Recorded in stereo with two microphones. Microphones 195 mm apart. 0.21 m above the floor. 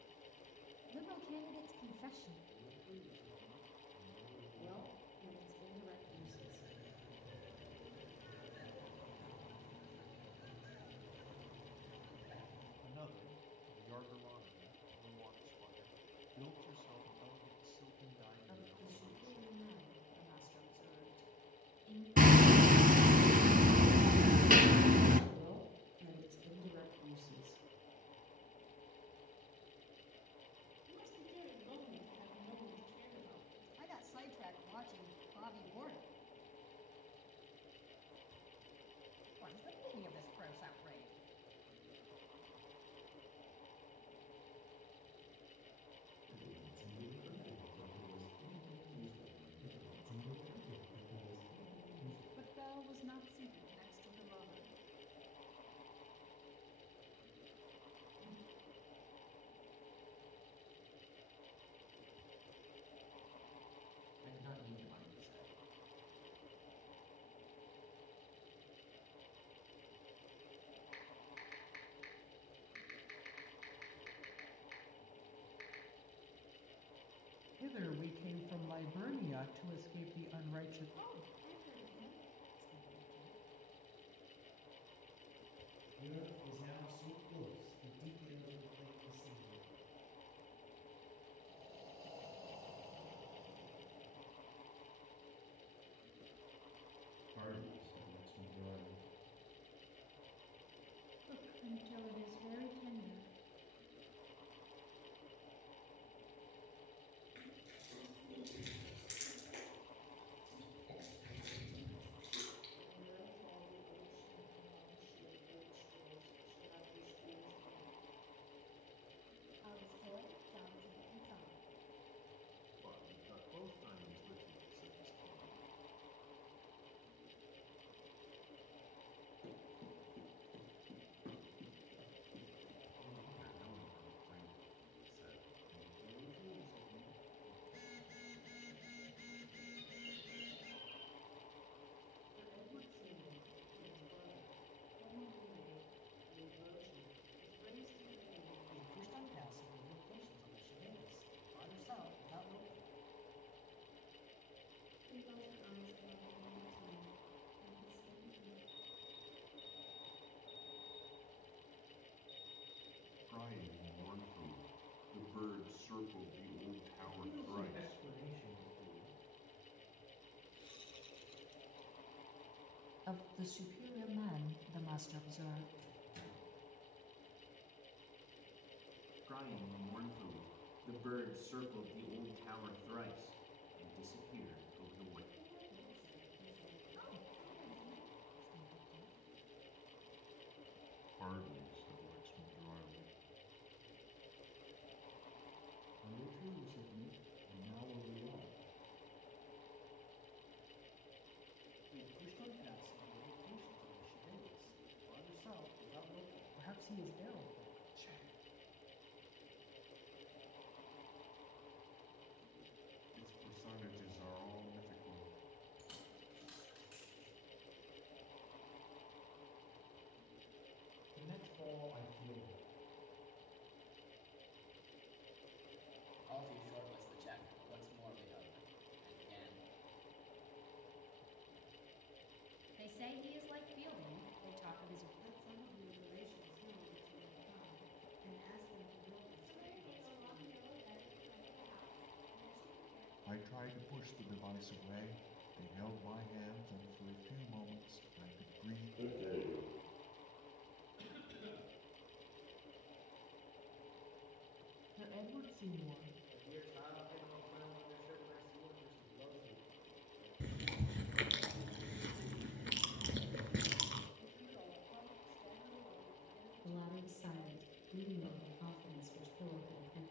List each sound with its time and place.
0.9 s a woman speaking: 20° right (ahead or behind), 1.0 m
2.5 s a man speaking: 15° left (ahead or behind), 4 m
4.6 s a woman speaking: 5° right (ahead or behind), 3 m
6.0 s laughter: 70° right (ahead or behind), 5 m
12.8 s a man speaking: 25° right (ahead or behind), 1.1 m
18.5 s a woman speaking: 10° left (ahead or behind), 3.5 m
22.2 s hammering: 45° right (ahead or behind), 0.7 m
25.3 s a woman speaking: 60° right (ahead or behind), 2.5 m
30.9 s a woman speaking: 40° right (ahead or behind), 3.5 m
33.8 s a woman speaking: centre (ahead or behind), 1.8 m
39.4 s a man speaking: 15° left (ahead or behind), 1.2 m
46.3 s a man speaking: 25° right (ahead or behind), 4 m
49.6 s a man speaking: 55° right (ahead or behind), 5 m
52.4 s a woman speaking: 15° right (ahead or behind), 1.9 m
58.2 s a whoosh: 45° right (ahead or behind), 1.0 m
64.2 s a man speaking: 40° right (ahead or behind), 2.5 m
70.9 s typing on a keyboard: centre (ahead or behind), 4.5 m
77.6 s a woman speaking: 20° right (ahead or behind), 1.0 m
81.0 s a woman speaking: 45° left (ahead or behind), 1.6 m
86.0 s a man speaking: 70° right (ahead or behind), 6.5 m
91.4 s breathing: 15° right (ahead or behind), 2.0 m
97.3 s a man speaking: 50° right (ahead or behind), 2.5 m
101.2 s a woman speaking: 65° right (ahead or behind), 2.5 m
107.3 s crushing: 75° right (ahead or behind), 5 m
112.8 s a woman speaking: 55° right (ahead or behind), 2.5 m
119.6 s a woman speaking: 25° right (ahead or behind), 1.4 m
122.8 s a man speaking: 30° right (ahead or behind), 2 m
129.4 s running footsteps: 55° right (ahead or behind), 4.5 m; by 132.8 s 40° right (ahead or behind), 6 m
133.0 s a man speaking: centre (ahead or behind), 3 m
136.0 s a man speaking: 15° right (ahead or behind), 3 m
137.7 s a phone buzzing: 40° left (ahead or behind), 1.4 m
139.7 s a bird: 15° left (ahead or behind), 4 m
142.4 s a woman speaking: 20° right (ahead or behind), 2.5 m
148.7 s a man speaking: 5° left (ahead or behind), 2 m
155.1 s a woman speaking: 5° right (ahead or behind), 4 m
158.7 s an alarm: 35° right (ahead or behind), 5.5 m
163.3 s a man speaking: 15° left (ahead or behind), 1.7 m
167.0 s a man speaking: 20° right (ahead or behind), 6.5 m
170.5 s a whoosh: 25° left (ahead or behind), 1.0 m
173.1 s a woman speaking: 20° right (ahead or behind), 1.2 m
175.8 s a microwave: 50° right (ahead or behind), 1.8 m
179.3 s a man speaking: 15° right (ahead or behind), 2 m
185.3 s a woman speaking: 30° right (ahead or behind), 4.5 m
186.9 s a woman speaking: 50° left (ahead or behind), 1.6 m
191.2 s a man speaking: 5° left (ahead or behind), 1.1 m
196.0 s a man speaking: 30° right (ahead or behind), 1.5 m
201.9 s a man speaking: 5° left (ahead or behind), 1.6 m
206.6 s a man speaking: 10° left (ahead or behind), 1.2 m
207.9 s whispering: 20° right (ahead or behind), 1.6 m
213.1 s a man speaking: 20° left (ahead or behind), 1.8 m
215.8 s a dropped coin: 10° right (ahead or behind), 6.5 m
221.2 s a man speaking: 25° left (ahead or behind), 5 m
226.3 s a man speaking: centre (ahead or behind), 1.6 m
232.8 s a woman speaking: 45° right (ahead or behind), 1.4 m
235.2 s a woman speaking: 45° right (ahead or behind), 3 m
239.5 s a woman speaking: 40° right (ahead or behind), 6 m
243.3 s a man speaking: 25° left (ahead or behind), 1.1 m
249.0 s a rattle: 35° right (ahead or behind), 4 m
251.0 s a cough: 75° right (ahead or behind), 5.5 m
255.0 s a woman speaking: 25° right (ahead or behind), 1.3 m
256.3 s a man speaking: 30° right (ahead or behind), 5 m
260.4 s chewing: 80° right, 0.8 m
264.2 s a woman speaking: 35° left (ahead or behind), 1.7 m
266.6 s a woman speaking: 35° left (ahead or behind), 2.5 m